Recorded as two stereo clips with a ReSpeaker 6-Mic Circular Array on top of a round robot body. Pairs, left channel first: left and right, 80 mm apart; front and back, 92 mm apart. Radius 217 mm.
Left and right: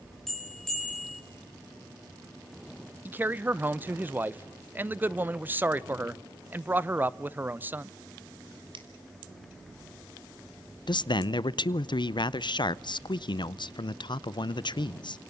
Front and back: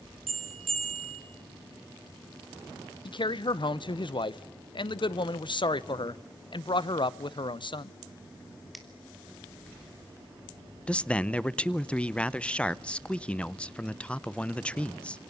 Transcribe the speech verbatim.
He carried her home to his wife, and the good woman was sorry for her and brought her up with her own son. Just then there were two or three rather sharp, squeaky notes from the top of one of the trees.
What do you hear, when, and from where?
0.3 s a bell: 175° left, 7.5 m
3.0 s a man speaking: 25° right, 0.9 m
8.7 s a finger snap: 90° right, 3 m
10.9 s a man speaking: 80° left, 0.9 m